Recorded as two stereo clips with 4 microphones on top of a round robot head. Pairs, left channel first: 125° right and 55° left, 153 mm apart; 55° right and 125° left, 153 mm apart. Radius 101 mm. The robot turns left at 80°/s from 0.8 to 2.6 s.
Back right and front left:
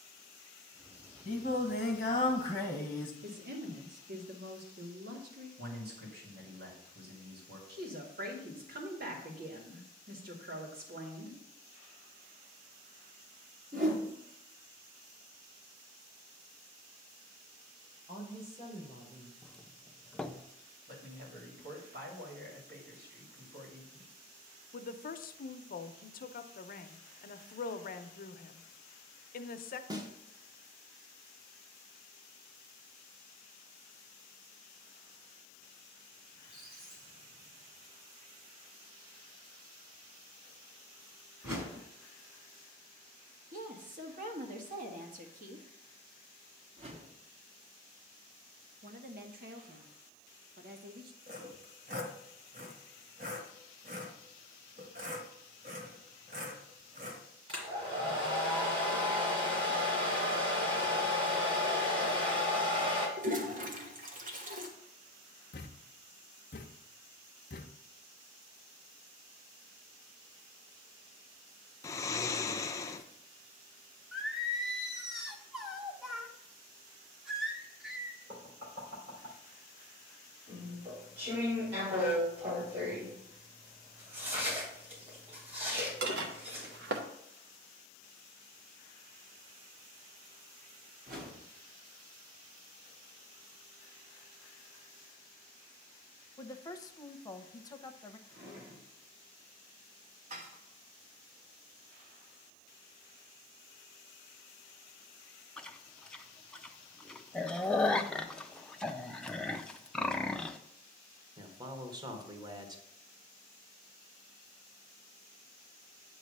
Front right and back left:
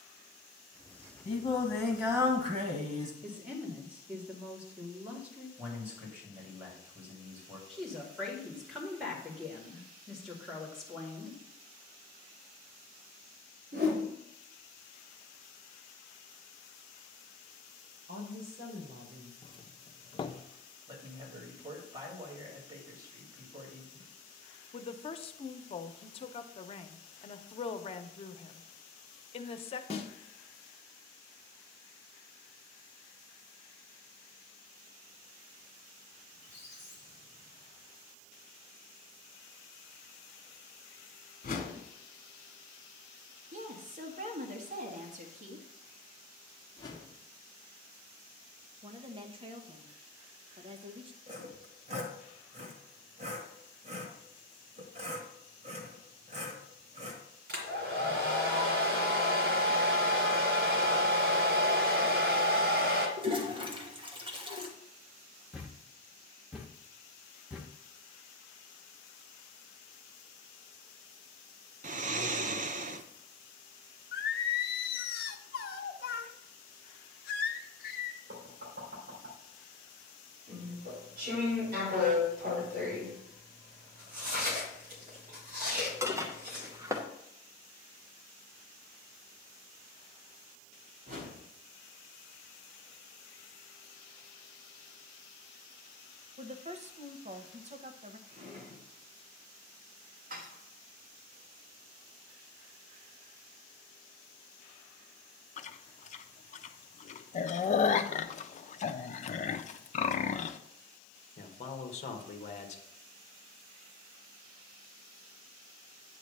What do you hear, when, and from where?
1.2 s singing: 100° right, 1.2 m; by 3.1 s 155° left, 1.2 m
3.2 s a woman speaking: 45° left, 1.9 m
5.6 s a man speaking: 55° left, 2.5 m
7.7 s a woman speaking: 45° left, 2 m
13.7 s a whoosh: 95° left, 3 m
18.1 s a woman speaking: 110° left, 4 m
19.4 s a doorbell: 45° right, 0.7 m
20.9 s a man speaking: 65° left, 3 m
24.7 s a woman speaking: 105° right, 0.8 m
29.9 s a snare drum: 10° right, 1.2 m
36.3 s a squeak: 80° left, 3.5 m
41.4 s a whoosh: 15° right, 1.8 m
43.5 s a woman speaking: 85° left, 1.8 m
46.8 s a whoosh: 10° left, 1.6 m
48.8 s a woman speaking: 70° left, 1.1 m
51.3 s sawing: 85° left, 1.2 m
57.5 s a hair dryer: 110° left, 1.7 m
63.2 s a toilet flushing: 75° left, 1.5 m
65.5 s a thud: 150° right, 0.7 m
71.8 s snoring: 165° left, 0.6 m
74.1 s singing: 35° right, 0.8 m
78.3 s knocking: 100° left, 2.5 m
80.5 s chewing: 105° left, 3.5 m
86.0 s dishes clattering: 55° left, 1.0 m
91.1 s a whoosh: 85° left, 2 m
96.4 s a woman speaking: 170° left, 0.9 m
98.3 s a drawer: 80° left, 5 m
100.3 s dishes clattering: 95° left, 1.1 m
105.6 s chewing: 45° right, 0.7 m
111.4 s a man speaking: 10° right, 1.4 m